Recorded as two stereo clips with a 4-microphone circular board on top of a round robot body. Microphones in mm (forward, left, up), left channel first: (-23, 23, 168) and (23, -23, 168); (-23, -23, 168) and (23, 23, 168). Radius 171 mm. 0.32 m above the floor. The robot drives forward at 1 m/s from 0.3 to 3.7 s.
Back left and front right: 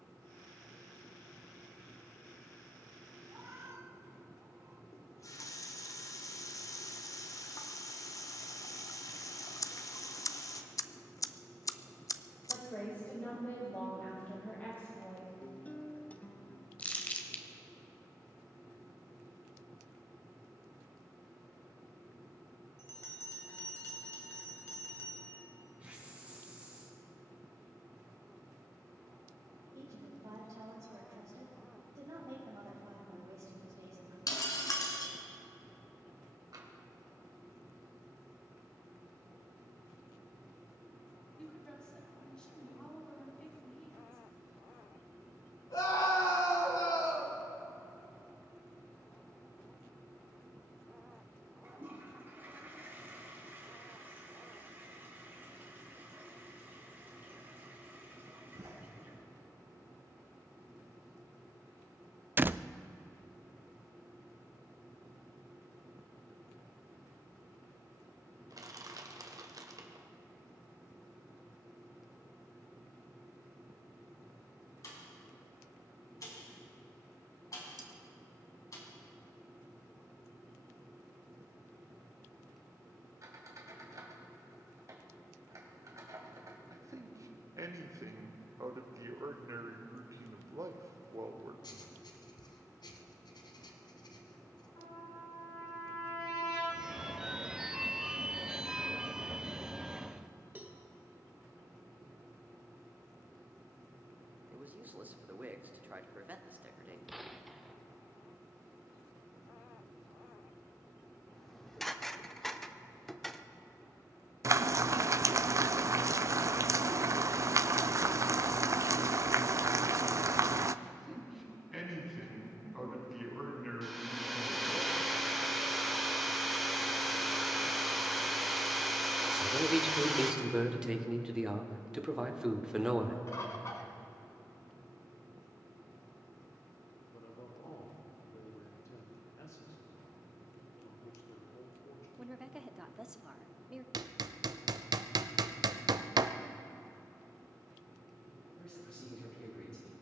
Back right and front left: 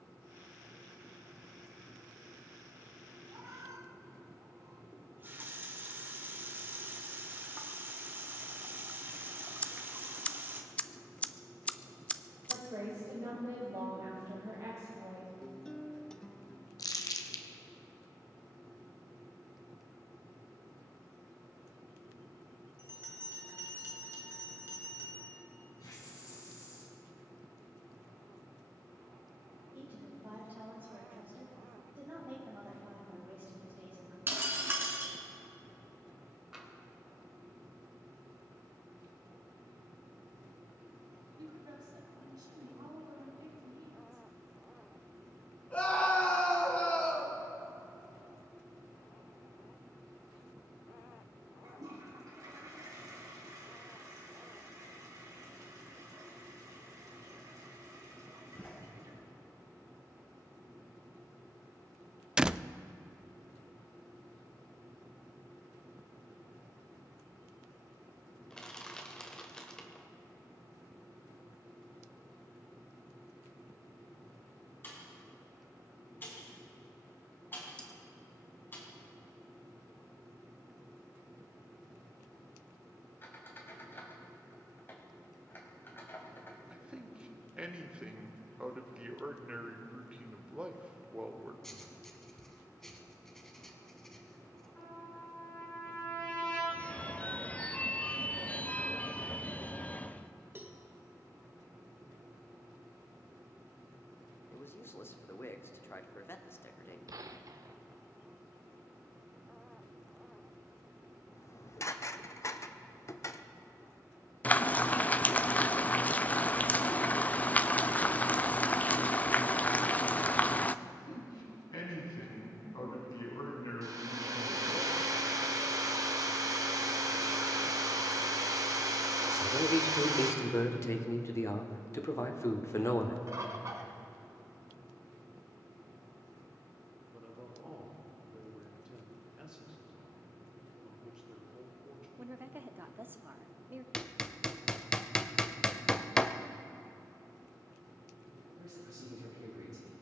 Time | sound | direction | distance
3.3 | a cat meowing | 5° left | 2 m
4.9 | a running tap | 105° left | 1.5 m
9.6 | ticking | 155° left | 0.7 m
12.5 | a woman speaking | 75° left | 3.5 m
15.4 | a guitar | 160° left | 0.9 m
16.8 | crumpling | 155° right | 1.5 m
22.8 | a bell | 90° left | 3.5 m
25.8 | a hiss | 115° right | 4 m
29.7 | a woman speaking | 15° right | 3.5 m
34.3 | breaking glass | 100° left | 2 m
36.5 | tapping | 40° right | 3 m
41.4 | a woman speaking | 60° left | 4 m
45.7 | a scream | 155° left | 5 m
51.6 | a toilet flushing | 15° left | 3.5 m
58.5 | a door slam | 65° right | 4.5 m
62.4 | a door slam | 25° right | 0.5 m
68.5 | crushing | 60° right | 1.8 m
74.8 | a pop | 165° left | 4 m
77.8 | cutlery clinking | 60° right | 1.9 m
83.2 | a squeak | 80° right | 2.5 m
86.7 | a man speaking | 25° right | 1.3 m
91.6 | writing | 140° left | 1.5 m
94.8 | a trumpet | 155° left | 7.5 m
96.7 | a phone ringing | 110° right | 0.9 m
100.5 | a cowbell | 5° left | 1.9 m
104.5 | a man speaking | 100° right | 1.4 m
107.1 | a gunshot | 45° left | 1.1 m
111.3 | dishes clattering | 140° right | 1.0 m
114.4 | frying | 75° right | 0.6 m
120.8 | a man speaking | 130° right | 3.5 m
123.8 | a hair dryer | 45° left | 1.8 m
129.3 | a man speaking | 120° right | 1.9 m
133.3 | a bird | 90° left | 1.5 m
137.1 | a man speaking | 120° left | 2 m
142.2 | a woman speaking | 25° left | 1.0 m
143.9 | hammering | 60° right | 0.6 m
148.6 | a man speaking | 60° left | 4 m